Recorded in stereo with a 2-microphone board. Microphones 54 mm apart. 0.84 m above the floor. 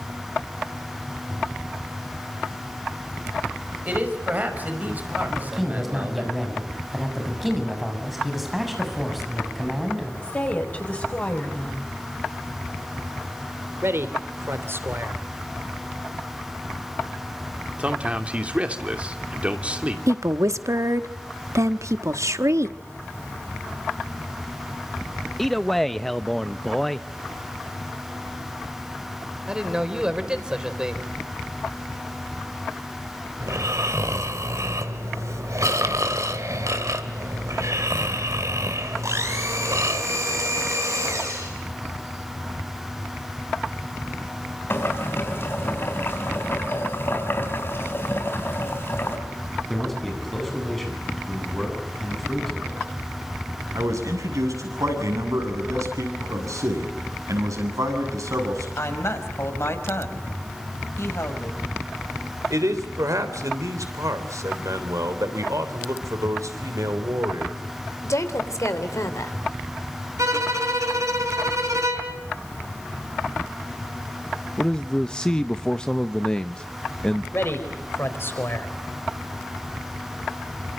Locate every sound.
3.9 s a man speaking: 30° right (ahead or behind), 5.5 m
5.3 s a man speaking: 5° right (ahead or behind), 7 m
10.2 s a woman speaking: 35° left (ahead or behind), 4.5 m
13.8 s a man speaking: 50° right (ahead or behind), 2.5 m
17.8 s a man speaking: 25° right (ahead or behind), 2.5 m
20.1 s a woman speaking: 70° right (ahead or behind), 1.3 m
25.4 s a man speaking: 5° left (ahead or behind), 0.5 m
29.5 s a man speaking: 15° right (ahead or behind), 4 m
33.4 s snoring: 70° right (ahead or behind), 1.9 m
39.0 s a blender: 70° right (ahead or behind), 7.5 m
44.7 s boiling: 45° left (ahead or behind), 4 m
49.7 s a man speaking: 5° left (ahead or behind), 9 m
53.8 s a man speaking: 85° right, 8 m
58.8 s a woman speaking: 55° left (ahead or behind), 5 m
62.5 s a man speaking: 80° right, 3.5 m
68.0 s a woman speaking: 70° left (ahead or behind), 3.5 m
70.2 s a violin: 70° right (ahead or behind), 3 m
74.6 s a man speaking: 15° left (ahead or behind), 0.7 m
77.3 s a man speaking: 45° left (ahead or behind), 5 m